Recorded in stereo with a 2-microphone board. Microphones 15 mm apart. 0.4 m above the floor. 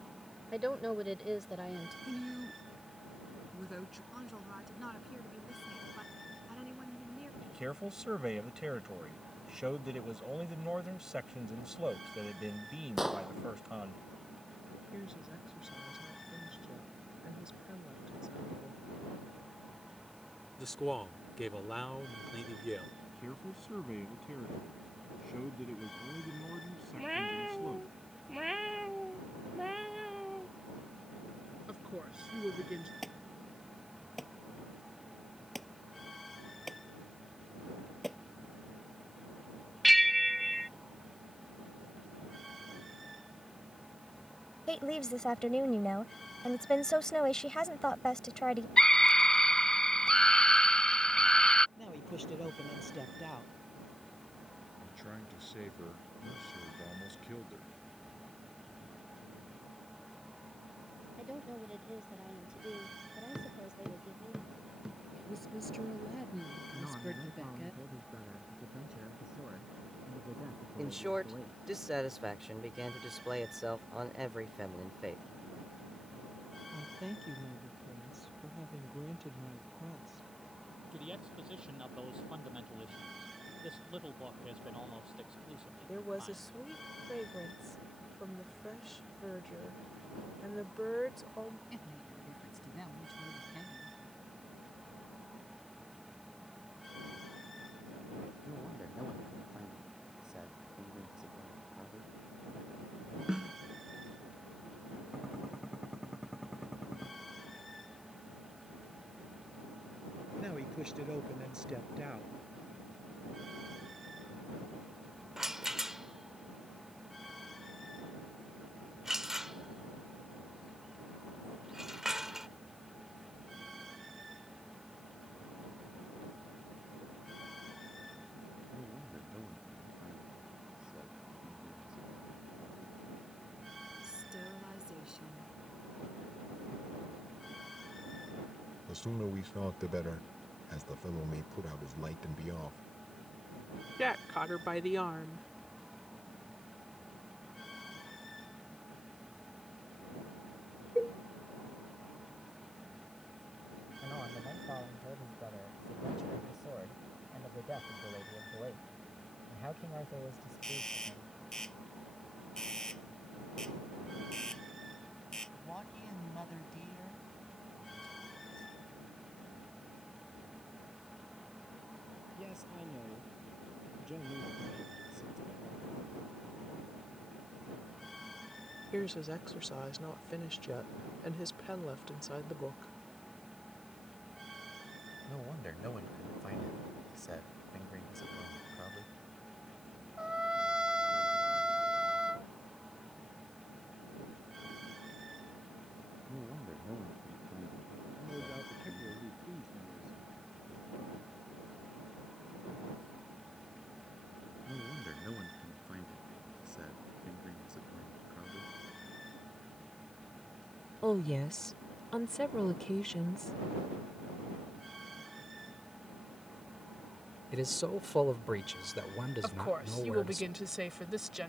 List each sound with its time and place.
0.5 s a woman speaking: 30° right (ahead or behind)
2.0 s a woman speaking: 5° left (ahead or behind)
4.1 s a woman speaking: 15° right (ahead or behind)
7.4 s a man speaking: 50° right (ahead or behind)
13.0 s an explosion: 20° right (ahead or behind)
14.9 s a woman speaking: 45° right (ahead or behind)
20.6 s a man speaking: 20° left (ahead or behind)
23.0 s a man speaking: 15° left (ahead or behind)
27.0 s a cat meowing: 10° right (ahead or behind)
31.7 s a woman speaking: 75° right (ahead or behind)
33.0 s an alarm: 15° left (ahead or behind)
39.8 s a bell: 5° right (ahead or behind)
44.7 s a woman speaking: 50° left (ahead or behind)
48.8 s a scream: 60° left (ahead or behind)
51.8 s a man speaking: 20° left (ahead or behind)
54.8 s a man speaking: 10° left (ahead or behind)
61.2 s a woman speaking: 85° right
63.4 s footsteps: 65° right (ahead or behind); by 65.0 s 60° right (ahead or behind)
65.2 s a woman speaking: 20° left (ahead or behind)
66.7 s a man speaking: 50° right (ahead or behind)
70.8 s a man speaking: 25° right (ahead or behind)
76.7 s a woman speaking: 5° right (ahead or behind)
80.9 s a man speaking: 65° right (ahead or behind)
85.9 s a woman speaking: 15° left (ahead or behind)
91.7 s a woman speaking: 25° left (ahead or behind)
98.4 s a man speaking: 65° right (ahead or behind)
103.3 s a snare drum: 65° right (ahead or behind)
105.1 s a gunshot: 5° left (ahead or behind)
110.4 s a man speaking: 45° right (ahead or behind)
115.4 s a rattle: 30° right (ahead or behind)
128.7 s a man speaking: 85° right
134.0 s a woman speaking: 50° right (ahead or behind)
138.9 s a man speaking: 35° right (ahead or behind)
144.0 s a woman speaking: 5° left (ahead or behind)
150.9 s a cowbell: 20° left (ahead or behind)
154.0 s a man speaking: 20° right (ahead or behind)
160.6 s a doorbell: 55° left (ahead or behind)
165.6 s a man speaking: 65° left (ahead or behind)
172.4 s a man speaking: 35° right (ahead or behind)
178.9 s a woman speaking: 25° left (ahead or behind)
185.3 s a man speaking: 20° left (ahead or behind)
190.2 s a trumpet: 85° right
196.3 s a man speaking: 60° right (ahead or behind)
198.1 s a man speaking: 60° right (ahead or behind)
204.7 s a man speaking: 55° right (ahead or behind)
211.0 s a woman speaking: 35° left (ahead or behind)
217.5 s a man speaking: 15° right (ahead or behind)
219.4 s a woman speaking: 20° right (ahead or behind)